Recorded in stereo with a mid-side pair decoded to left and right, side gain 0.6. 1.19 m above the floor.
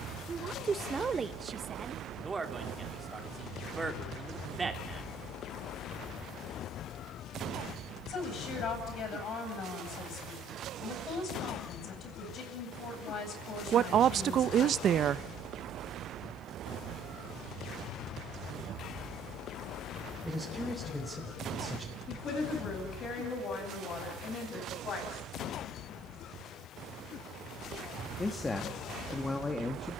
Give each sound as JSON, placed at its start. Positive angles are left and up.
{"t": 0.3, "sound": "a woman speaking", "azimuth_deg": -30, "distance_m": 1.2}
{"t": 2.2, "sound": "a man speaking", "azimuth_deg": -20, "distance_m": 2.5}
{"t": 8.1, "sound": "a woman speaking", "azimuth_deg": 50, "distance_m": 9.0}
{"t": 13.7, "sound": "a woman speaking", "azimuth_deg": -45, "distance_m": 0.9}
{"t": 20.2, "sound": "a man speaking", "azimuth_deg": 0, "distance_m": 6.0}
{"t": 22.1, "sound": "a woman speaking", "azimuth_deg": 45, "distance_m": 7.5}
{"t": 28.2, "sound": "a man speaking", "azimuth_deg": 20, "distance_m": 2.0}